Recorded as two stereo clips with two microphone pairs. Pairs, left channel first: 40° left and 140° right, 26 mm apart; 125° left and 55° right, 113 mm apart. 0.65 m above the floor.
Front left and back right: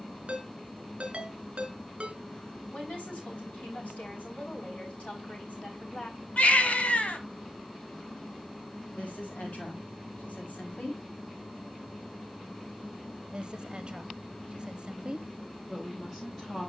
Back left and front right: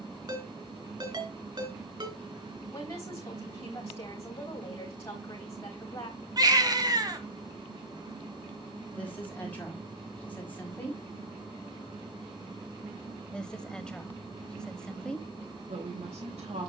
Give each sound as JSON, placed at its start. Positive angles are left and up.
{"t": 0.3, "sound": "a ringtone", "azimuth_deg": -100, "distance_m": 2.5}
{"t": 2.7, "sound": "a woman speaking", "azimuth_deg": 65, "distance_m": 6.5}
{"t": 6.4, "sound": "a baby crying", "azimuth_deg": 0, "distance_m": 1.7}
{"t": 8.9, "sound": "a woman speaking", "azimuth_deg": 55, "distance_m": 5.0}
{"t": 13.3, "sound": "a woman speaking", "azimuth_deg": -155, "distance_m": 1.4}
{"t": 15.7, "sound": "a woman speaking", "azimuth_deg": -40, "distance_m": 4.5}